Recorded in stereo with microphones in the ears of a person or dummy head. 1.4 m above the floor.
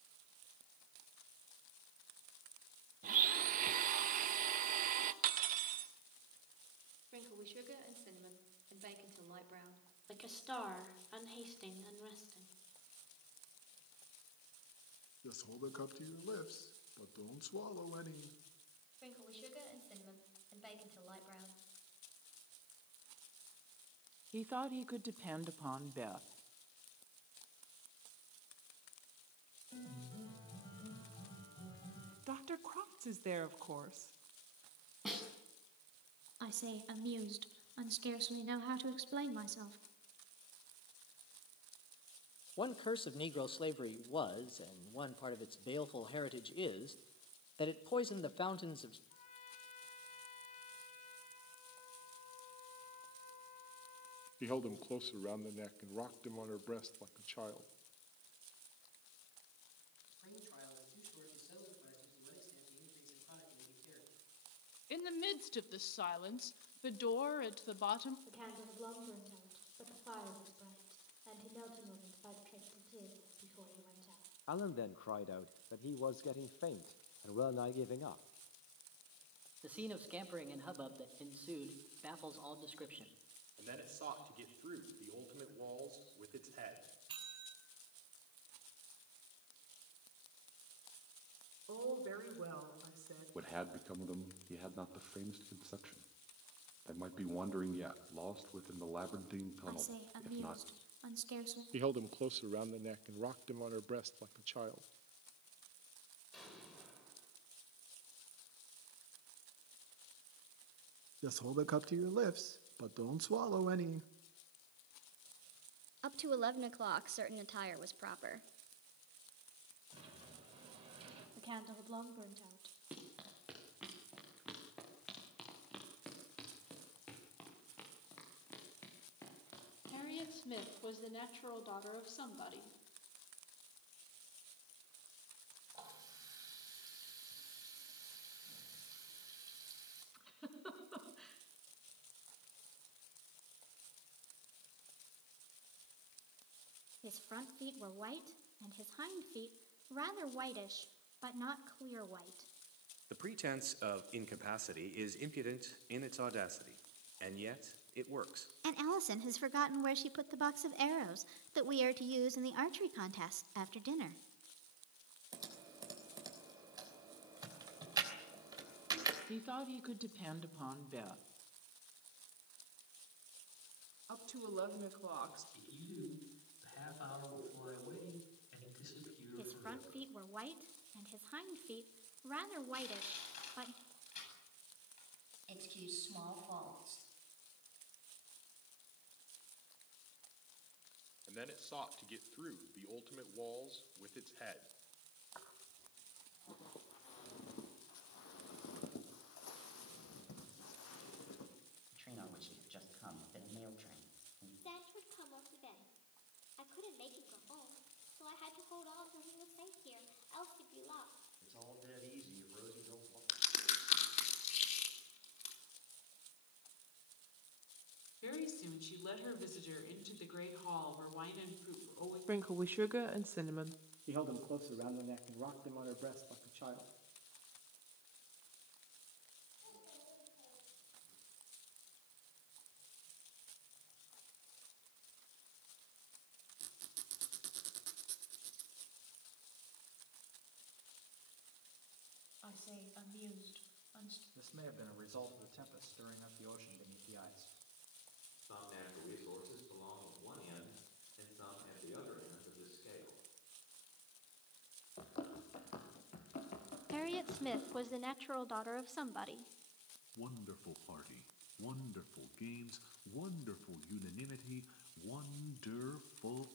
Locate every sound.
3.0 s a blender: 40° right (ahead or behind), 1.3 m
5.2 s cutlery clinking: 45° right (ahead or behind), 1.8 m
7.1 s a woman speaking: 45° right (ahead or behind), 4 m
10.1 s a woman speaking: 5° left (ahead or behind), 4.5 m
15.2 s a man speaking: 75° left (ahead or behind), 2.0 m
19.0 s a woman speaking: 5° left (ahead or behind), 7.5 m
24.3 s a woman speaking: 10° right (ahead or behind), 0.8 m
29.7 s a piano: 30° left (ahead or behind), 8 m
32.3 s a woman speaking: 45° right (ahead or behind), 0.9 m
35.0 s a snare drum: centre (ahead or behind), 8.5 m
36.4 s a woman speaking: 55° right (ahead or behind), 2 m
42.6 s a man speaking: 25° left (ahead or behind), 1.1 m
49.1 s a trumpet: 45° left (ahead or behind), 3.5 m
54.4 s a man speaking: 10° left (ahead or behind), 1.3 m
60.1 s a man speaking: 75° left (ahead or behind), 9.5 m
64.9 s a woman speaking: 55° left (ahead or behind), 1.1 m
68.3 s a woman speaking: centre (ahead or behind), 4.5 m
74.5 s a man speaking: 70° left (ahead or behind), 0.7 m
79.6 s a man speaking: 10° right (ahead or behind), 3 m
83.6 s a man speaking: 50° right (ahead or behind), 4.5 m
87.1 s a bell: 25° right (ahead or behind), 4 m
91.7 s a woman speaking: 75° right (ahead or behind), 4.5 m
93.3 s a man speaking: 10° right (ahead or behind), 1.2 m
99.7 s a woman speaking: 75° right (ahead or behind), 2.5 m
101.7 s a man speaking: 30° right (ahead or behind), 0.6 m
106.3 s an explosion: 5° left (ahead or behind), 7.5 m
111.2 s a man speaking: 75° right (ahead or behind), 0.7 m
116.0 s a woman speaking: 55° right (ahead or behind), 0.9 m
119.9 s a sliding door: 30° right (ahead or behind), 6.5 m
121.4 s a woman speaking: 25° right (ahead or behind), 2 m
122.9 s running footsteps: 5° right (ahead or behind), 7 m; by 130.7 s 20° left (ahead or behind), 9.5 m
129.9 s a woman speaking: 35° left (ahead or behind), 3.5 m
135.7 s a running tap: 20° right (ahead or behind), 5 m
140.1 s a giggle: centre (ahead or behind), 3.5 m
147.0 s a woman speaking: 15° right (ahead or behind), 1.5 m
153.1 s a man speaking: 50° right (ahead or behind), 1.3 m
158.6 s a woman speaking: 70° right (ahead or behind), 0.9 m
165.3 s typing on a keyboard: 20° right (ahead or behind), 3 m
169.3 s a woman speaking: 5° right (ahead or behind), 1.8 m
174.1 s a woman speaking: 70° right (ahead or behind), 3.5 m
175.5 s a man speaking: 70° left (ahead or behind), 10 m
179.4 s a woman speaking: 5° right (ahead or behind), 2 m
182.7 s crushing: 45° left (ahead or behind), 10 m
185.5 s a woman speaking: 40° right (ahead or behind), 7.5 m
191.3 s a man speaking: centre (ahead or behind), 1.4 m
195.3 s footsteps: 5° left (ahead or behind), 4.5 m; by 201.5 s 75° left (ahead or behind), 5.5 m
201.9 s a man speaking: centre (ahead or behind), 6 m
204.6 s a woman speaking: 30° left (ahead or behind), 4 m
211.4 s a man speaking: 5° right (ahead or behind), 9.5 m
213.3 s a crack: 45° left (ahead or behind), 4 m
218.2 s a woman speaking: 75° left (ahead or behind), 5 m
222.3 s a woman speaking: 10° right (ahead or behind), 0.6 m
224.1 s a man speaking: 50° right (ahead or behind), 2 m
229.6 s a child speaking: 65° left (ahead or behind), 8.5 m
236.6 s a squeak: 70° right (ahead or behind), 1.5 m
242.4 s a woman speaking: 15° left (ahead or behind), 6.5 m
244.3 s a man speaking: 85° right, 3 m
248.5 s a man speaking: 80° left, 5.5 m
255.0 s running footsteps: 30° left (ahead or behind), 4 m; by 257.9 s 55° left (ahead or behind), 5.5 m
256.9 s a woman speaking: centre (ahead or behind), 1.1 m
260.1 s a man speaking: 80° left, 1.1 m